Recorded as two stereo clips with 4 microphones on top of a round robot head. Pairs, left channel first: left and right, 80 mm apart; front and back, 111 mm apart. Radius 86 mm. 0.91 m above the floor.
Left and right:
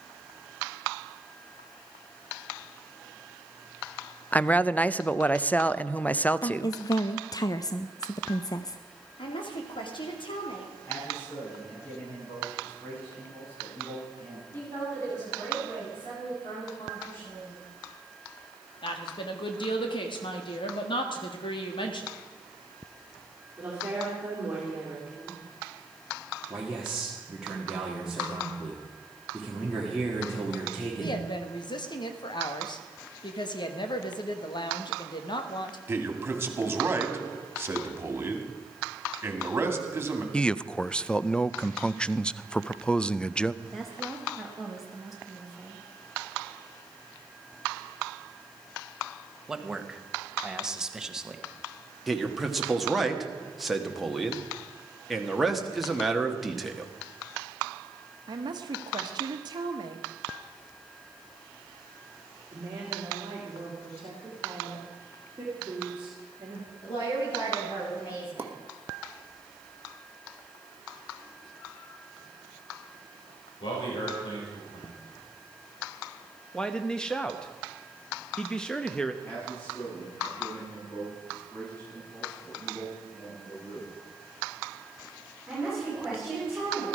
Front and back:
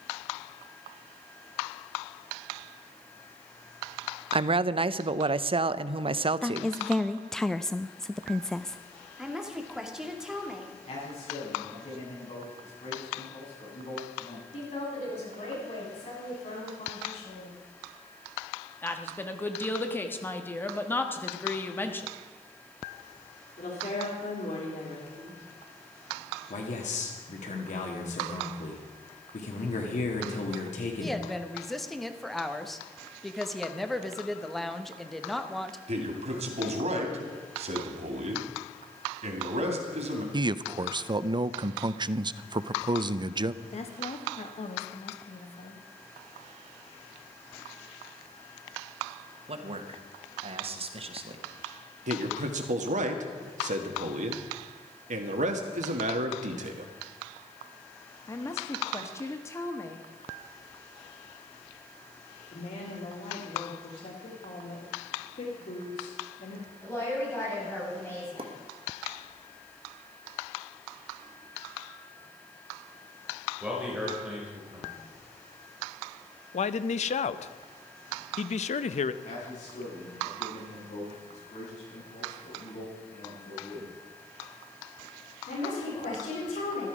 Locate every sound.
4.3 s a woman speaking: 160° left, 0.6 m
6.4 s a woman speaking: 85° left, 0.5 m
9.2 s a woman speaking: 95° left, 2.5 m
10.8 s a man speaking: 25° left, 9 m
14.5 s a woman speaking: 25° left, 9 m
18.8 s a woman speaking: 70° left, 1.6 m
23.6 s a woman speaking: 15° right, 3.5 m
26.5 s a man speaking: 5° right, 1.7 m
31.0 s a woman speaking: 90° left, 1.3 m
35.9 s a man speaking: 150° right, 2.5 m
40.3 s a man speaking: 165° left, 0.5 m
43.6 s a woman speaking: straight ahead, 1.7 m
49.5 s a man speaking: 170° right, 1.4 m
52.1 s a man speaking: straight behind, 1.3 m
58.3 s a woman speaking: 65° right, 1.3 m
62.5 s a woman speaking: 20° right, 2.5 m
66.8 s a woman speaking: 65° left, 7.5 m
68.4 s a pop: 150° right, 1.4 m
73.6 s a man speaking: 100° left, 5.5 m
76.5 s a man speaking: 10° left, 0.7 m
79.2 s a man speaking: 20° left, 7.5 m
85.5 s a woman speaking: 5° right, 8 m